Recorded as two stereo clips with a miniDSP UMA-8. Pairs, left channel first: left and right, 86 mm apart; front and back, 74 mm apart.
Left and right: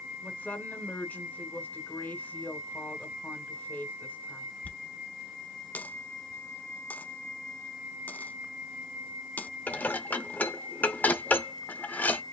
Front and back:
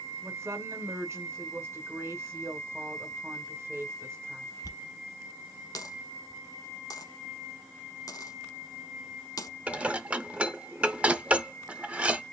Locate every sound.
0.2 s a woman speaking: 150° left, 1.2 m
4.6 s a dropped coin: 20° left, 0.7 m
9.7 s dishes clattering: 130° left, 0.6 m